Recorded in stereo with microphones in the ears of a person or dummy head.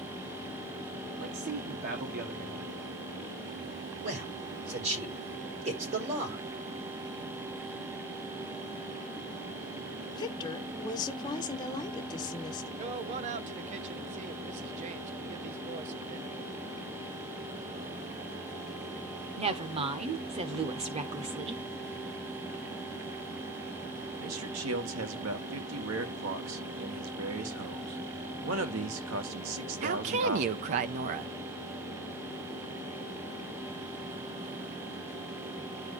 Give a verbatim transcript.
Like singing babbled the other boy. Well, said she, it's the lark. Victor was surprised and delighted to see Miss... Go run out to the kitchen and see if Missus James can give these boys some dinner. Never mind, said Louis recklessly. Mister Shields has about fifty rare clocks in his various homes. One of these costing six thousand dollars. How can you? Cried Nora.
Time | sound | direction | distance
1.2 | a man speaking | 60° right (ahead or behind) | 1.3 m
4.0 | a man speaking | 40° right (ahead or behind) | 5 m
10.2 | a woman speaking | 25° left (ahead or behind) | 1.6 m
12.8 | a man speaking | 45° right (ahead or behind) | 0.8 m
19.4 | a woman speaking | 35° right (ahead or behind) | 1.1 m
24.2 | a man speaking | 80° right | 1.6 m
29.8 | a woman speaking | 45° right (ahead or behind) | 0.7 m